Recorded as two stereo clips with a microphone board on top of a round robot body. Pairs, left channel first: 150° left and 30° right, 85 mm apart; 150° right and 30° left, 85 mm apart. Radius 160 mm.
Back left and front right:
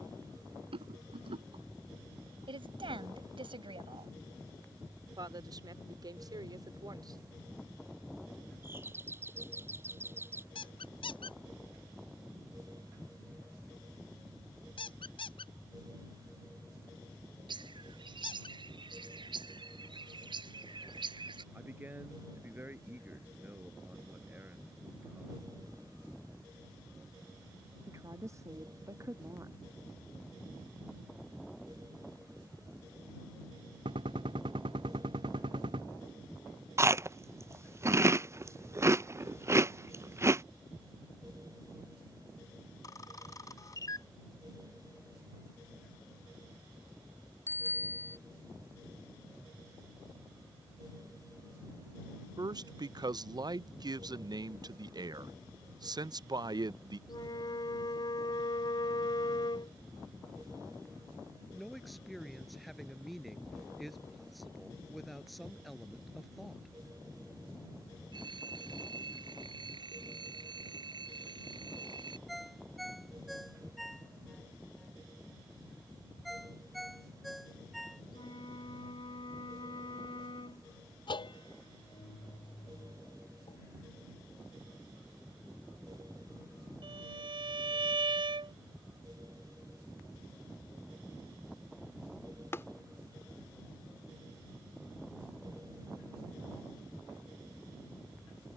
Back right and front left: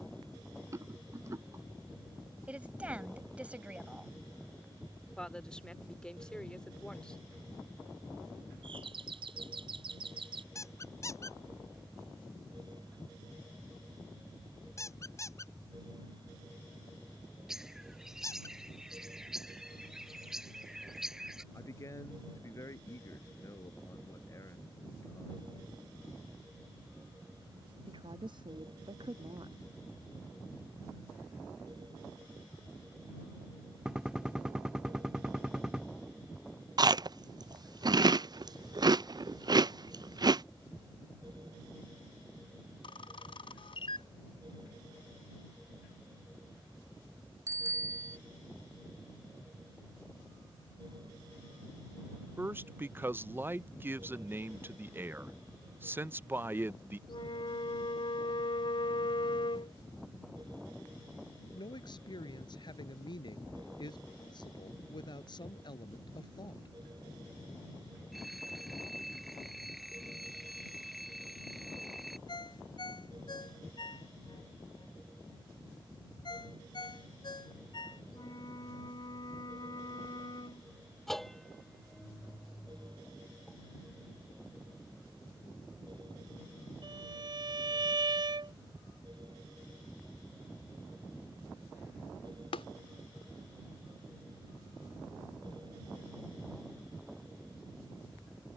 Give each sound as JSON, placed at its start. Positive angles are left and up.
{"t": 0.7, "sound": "a rattle", "azimuth_deg": -25}
{"t": 2.5, "sound": "a woman speaking", "azimuth_deg": -45}
{"t": 5.2, "sound": "a woman speaking", "azimuth_deg": -70}
{"t": 8.6, "sound": "a doorbell", "azimuth_deg": 35}
{"t": 10.6, "sound": "a squeak", "azimuth_deg": 155}
{"t": 17.5, "sound": "a bird", "azimuth_deg": -55}
{"t": 21.5, "sound": "a man speaking", "azimuth_deg": -95}
{"t": 27.9, "sound": "a woman speaking", "azimuth_deg": 20}
{"t": 33.9, "sound": "a gunshot", "azimuth_deg": -50}
{"t": 36.8, "sound": "chewing", "azimuth_deg": 20}
{"t": 42.8, "sound": "a camera shutter", "azimuth_deg": -160}
{"t": 47.5, "sound": "a bicycle bell", "azimuth_deg": 85}
{"t": 52.4, "sound": "a man speaking", "azimuth_deg": -30}
{"t": 57.1, "sound": "a flute", "azimuth_deg": -175}
{"t": 61.5, "sound": "a man speaking", "azimuth_deg": -120}
{"t": 68.1, "sound": "a phone ringing", "azimuth_deg": -60}
{"t": 72.3, "sound": "a ringtone", "azimuth_deg": -120}
{"t": 78.1, "sound": "a flute", "azimuth_deg": 175}
{"t": 81.1, "sound": "a bell", "azimuth_deg": 125}
{"t": 86.8, "sound": "a violin", "azimuth_deg": -5}
{"t": 92.5, "sound": "tapping", "azimuth_deg": -145}